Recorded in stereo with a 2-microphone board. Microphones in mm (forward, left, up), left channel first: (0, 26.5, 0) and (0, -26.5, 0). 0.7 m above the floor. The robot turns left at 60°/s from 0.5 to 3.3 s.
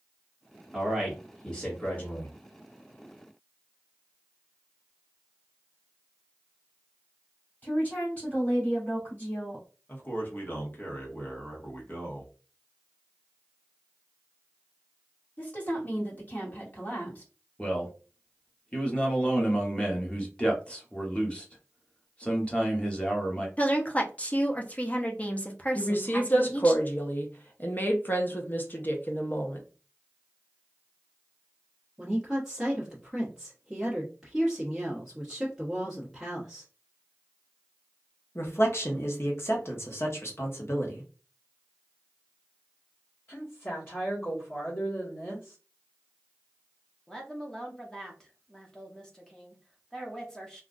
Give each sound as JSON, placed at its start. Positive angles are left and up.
{"t": 0.7, "sound": "a man speaking", "azimuth_deg": -160, "distance_m": 1.2}
{"t": 7.6, "sound": "a woman speaking", "side_deg": 30, "distance_m": 2.0}
{"t": 9.9, "sound": "a man speaking", "side_deg": 35, "distance_m": 1.2}
{"t": 15.4, "sound": "a woman speaking", "side_deg": 35, "distance_m": 1.4}
{"t": 17.6, "sound": "a man speaking", "side_deg": 20, "distance_m": 1.0}
{"t": 23.6, "sound": "a woman speaking", "side_deg": 25, "distance_m": 0.6}
{"t": 25.8, "sound": "a woman speaking", "side_deg": 40, "distance_m": 0.7}
{"t": 32.0, "sound": "a woman speaking", "side_deg": -5, "distance_m": 1.1}
{"t": 38.4, "sound": "a man speaking", "side_deg": 50, "distance_m": 0.9}
{"t": 43.3, "sound": "a woman speaking", "side_deg": 45, "distance_m": 1.6}
{"t": 47.1, "sound": "a woman speaking", "side_deg": 10, "distance_m": 0.7}